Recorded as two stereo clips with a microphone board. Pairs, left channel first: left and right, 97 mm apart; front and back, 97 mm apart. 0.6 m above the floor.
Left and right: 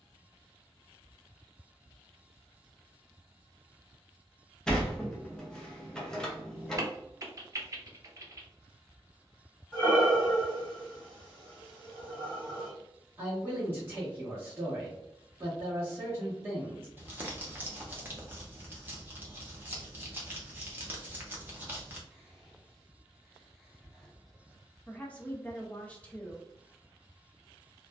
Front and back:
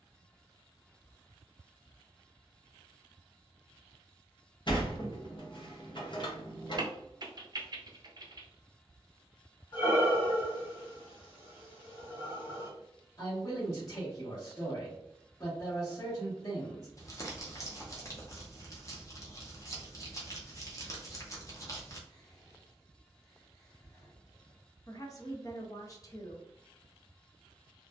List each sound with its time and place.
4.7 s a sliding door: 10° left, 0.6 m
6.8 s a crack: 140° right, 0.5 m
9.7 s breathing: 5° left, 1.7 m
13.2 s a man speaking: 35° right, 1.0 m
17.0 s crumpling: 30° right, 0.7 m
22.1 s whispering: 10° right, 1.0 m
24.9 s a woman speaking: 20° left, 0.6 m